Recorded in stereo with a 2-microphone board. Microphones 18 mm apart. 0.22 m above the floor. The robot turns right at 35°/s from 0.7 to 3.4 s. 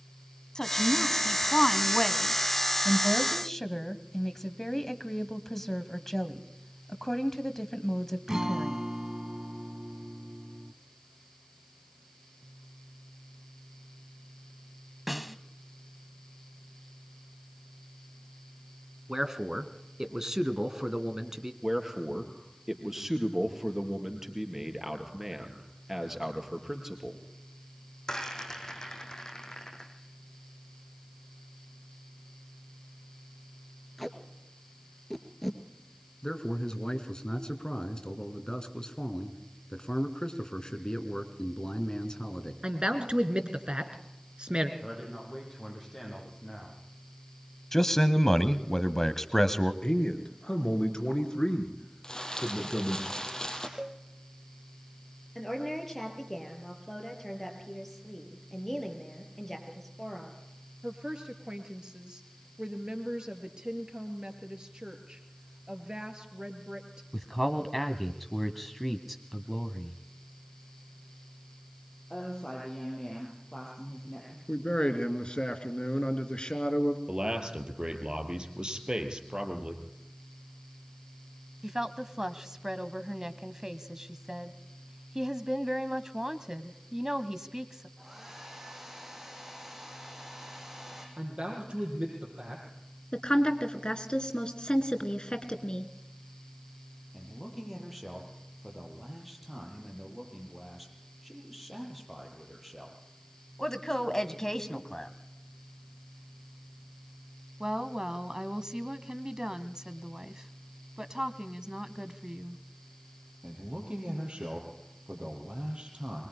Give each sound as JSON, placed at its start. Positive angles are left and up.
{"t": 0.6, "sound": "a woman speaking", "azimuth_deg": 105, "distance_m": 1.4}
{"t": 2.9, "sound": "a woman speaking", "side_deg": 15, "distance_m": 1.6}
{"t": 8.3, "sound": "a guitar", "side_deg": -35, "distance_m": 1.2}
{"t": 15.1, "sound": "a snare drum", "side_deg": -5, "distance_m": 0.9}
{"t": 19.1, "sound": "a man speaking", "side_deg": -30, "distance_m": 2.0}
{"t": 21.6, "sound": "a man speaking", "side_deg": -25, "distance_m": 3.5}
{"t": 28.1, "sound": "a rattle", "side_deg": 35, "distance_m": 4.0}
{"t": 34.0, "sound": "tape being pulled", "side_deg": 5, "distance_m": 2.5}
{"t": 36.2, "sound": "a man speaking", "side_deg": 45, "distance_m": 2.5}
{"t": 42.6, "sound": "a man speaking", "side_deg": -65, "distance_m": 3.0}
{"t": 44.8, "sound": "a man speaking", "side_deg": 10, "distance_m": 9.5}
{"t": 47.7, "sound": "a man speaking", "side_deg": 20, "distance_m": 1.1}
{"t": 49.8, "sound": "a man speaking", "side_deg": 45, "distance_m": 3.5}
{"t": 52.0, "sound": "crumpling", "side_deg": 35, "distance_m": 4.5}
{"t": 53.8, "sound": "a cowbell", "side_deg": -45, "distance_m": 0.7}
{"t": 55.4, "sound": "a woman speaking", "side_deg": 10, "distance_m": 5.5}
{"t": 60.8, "sound": "a woman speaking", "side_deg": -50, "distance_m": 3.5}
{"t": 67.1, "sound": "a man speaking", "side_deg": 0, "distance_m": 1.3}
{"t": 72.1, "sound": "a woman speaking", "side_deg": 25, "distance_m": 6.0}
{"t": 74.5, "sound": "a man speaking", "side_deg": 65, "distance_m": 2.5}
{"t": 77.1, "sound": "a man speaking", "side_deg": -55, "distance_m": 4.5}
{"t": 81.6, "sound": "a woman speaking", "side_deg": -30, "distance_m": 1.3}
{"t": 88.0, "sound": "a hair dryer", "side_deg": -20, "distance_m": 7.0}
{"t": 91.2, "sound": "a man speaking", "side_deg": -70, "distance_m": 6.5}
{"t": 93.1, "sound": "a woman speaking", "side_deg": 55, "distance_m": 2.5}
{"t": 97.1, "sound": "a man speaking", "side_deg": -5, "distance_m": 7.0}
{"t": 103.6, "sound": "a woman speaking", "side_deg": 25, "distance_m": 1.6}
{"t": 107.6, "sound": "a woman speaking", "side_deg": -40, "distance_m": 1.4}
{"t": 113.4, "sound": "a man speaking", "side_deg": -75, "distance_m": 5.0}